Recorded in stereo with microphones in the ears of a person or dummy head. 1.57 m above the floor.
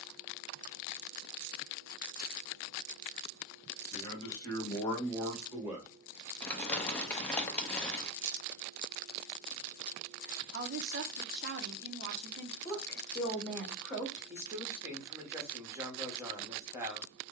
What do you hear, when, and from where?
3.9 s a man speaking: 30° left (ahead or behind), 1.3 m; by 5.9 s 15° right (ahead or behind), 1.7 m
6.4 s crumpling: 10° left (ahead or behind), 0.7 m
8.2 s a crack: 60° right (ahead or behind), 0.5 m
10.5 s a woman speaking: 55° right (ahead or behind), 0.6 m
12.7 s a woman speaking: 5° left (ahead or behind), 1.5 m
14.3 s a man speaking: 15° right (ahead or behind), 1.2 m